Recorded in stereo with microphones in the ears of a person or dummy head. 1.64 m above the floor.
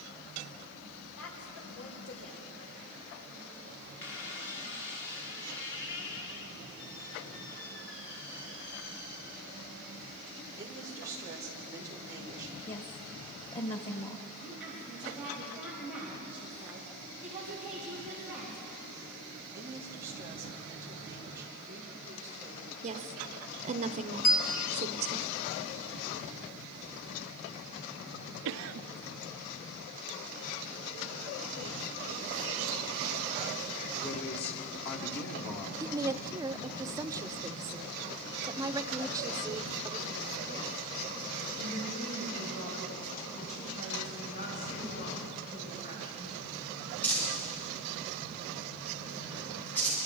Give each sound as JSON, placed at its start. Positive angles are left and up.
{"t": 1.2, "sound": "a woman speaking", "side_deg": 85, "distance_m": 5.5}
{"t": 4.0, "sound": "a squeak", "side_deg": 60, "distance_m": 2.0}
{"t": 10.6, "sound": "a woman speaking", "side_deg": -15, "distance_m": 4.5}
{"t": 12.7, "sound": "a woman speaking", "side_deg": 35, "distance_m": 1.8}
{"t": 14.4, "sound": "a woman speaking", "side_deg": -5, "distance_m": 4.0}
{"t": 19.5, "sound": "a woman speaking", "side_deg": -10, "distance_m": 3.0}
{"t": 22.8, "sound": "a woman speaking", "side_deg": -40, "distance_m": 0.7}
{"t": 24.2, "sound": "a bell", "side_deg": 50, "distance_m": 0.9}
{"t": 28.4, "sound": "a cough", "side_deg": -65, "distance_m": 0.8}
{"t": 34.0, "sound": "a man speaking", "side_deg": 55, "distance_m": 2.0}
{"t": 35.8, "sound": "a woman speaking", "side_deg": -20, "distance_m": 0.8}
{"t": 41.6, "sound": "a woman speaking", "side_deg": 45, "distance_m": 10.0}
{"t": 47.0, "sound": "crumpling", "side_deg": 10, "distance_m": 5.5}